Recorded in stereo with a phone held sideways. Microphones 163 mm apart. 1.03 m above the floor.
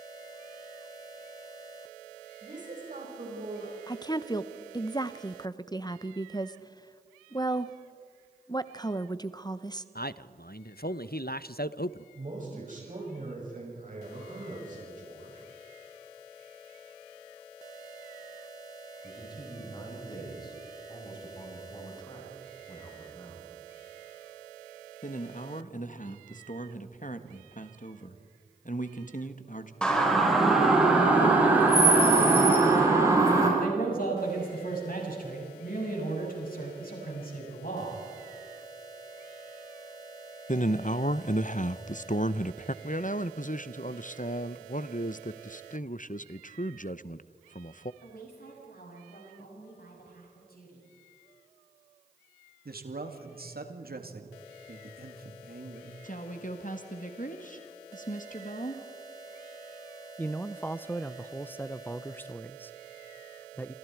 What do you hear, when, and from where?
2.4 s a woman speaking: 50° right (ahead or behind), 5 m; by 3.8 s 65° right (ahead or behind), 6 m
3.9 s a woman speaking: 25° left (ahead or behind), 0.8 m
9.9 s a man speaking: 70° left (ahead or behind), 0.6 m
12.2 s a man speaking: 55° right (ahead or behind), 6.5 m
19.0 s a man speaking: 30° left (ahead or behind), 8.5 m
25.0 s a man speaking: 50° left (ahead or behind), 1.5 m
29.8 s a siren: 5° left (ahead or behind), 4.5 m; by 33.5 s 20° right (ahead or behind), 10 m
33.6 s a man speaking: 60° left (ahead or behind), 6.5 m
40.5 s a man speaking: 50° left (ahead or behind), 0.6 m
42.8 s a man speaking: 55° left (ahead or behind), 0.7 m
48.0 s a woman speaking: 70° left (ahead or behind), 7.5 m
52.6 s a man speaking: 70° right (ahead or behind), 2.5 m
56.0 s a woman speaking: 55° left (ahead or behind), 1.5 m
60.2 s a man speaking: 10° left (ahead or behind), 0.6 m